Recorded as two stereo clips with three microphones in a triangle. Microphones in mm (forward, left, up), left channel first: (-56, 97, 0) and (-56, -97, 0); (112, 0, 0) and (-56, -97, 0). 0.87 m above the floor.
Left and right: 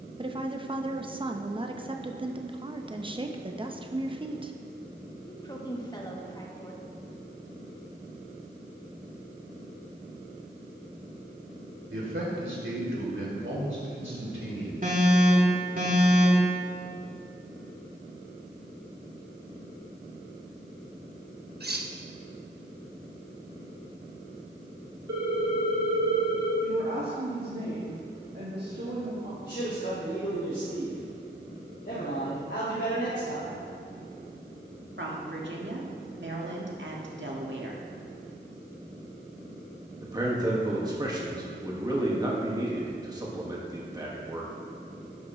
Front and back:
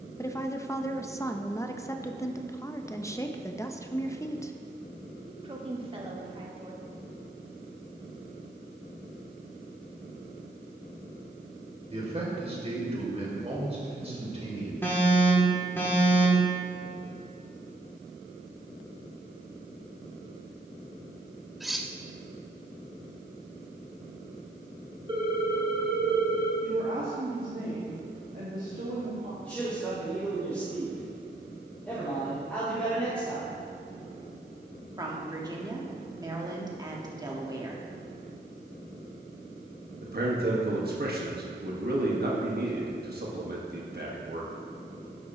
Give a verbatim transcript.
But if either father or son will not accept it, then depart and shake the dust from your feet. Croaking fellow, cried Gordon. The effect is stated to have been almost instantaneous. You were asking his name and bestowing upon... Should have stuck a needle in your sleeve. Never mind, I'll do better next time. From Virginia, Maryland, and Delaware. The parenthetical expressions would really not be needed to supplement the emphatic word.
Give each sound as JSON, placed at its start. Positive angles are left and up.
{"t": 0.2, "sound": "a woman speaking", "azimuth_deg": -40, "distance_m": 0.6}
{"t": 5.3, "sound": "a woman speaking", "azimuth_deg": 155, "distance_m": 1.4}
{"t": 11.9, "sound": "a man speaking", "azimuth_deg": -90, "distance_m": 2.5}
{"t": 14.8, "sound": "an alarm", "azimuth_deg": -50, "distance_m": 2.5}
{"t": 21.6, "sound": "cutlery clinking", "azimuth_deg": -60, "distance_m": 0.7}
{"t": 25.1, "sound": "a ringtone", "azimuth_deg": -85, "distance_m": 2.5}
{"t": 26.6, "sound": "a woman speaking", "azimuth_deg": -115, "distance_m": 1.6}
{"t": 29.4, "sound": "a man speaking", "azimuth_deg": 110, "distance_m": 3.0}
{"t": 35.0, "sound": "a woman speaking", "azimuth_deg": -80, "distance_m": 1.5}
{"t": 40.0, "sound": "a man speaking", "azimuth_deg": -155, "distance_m": 1.4}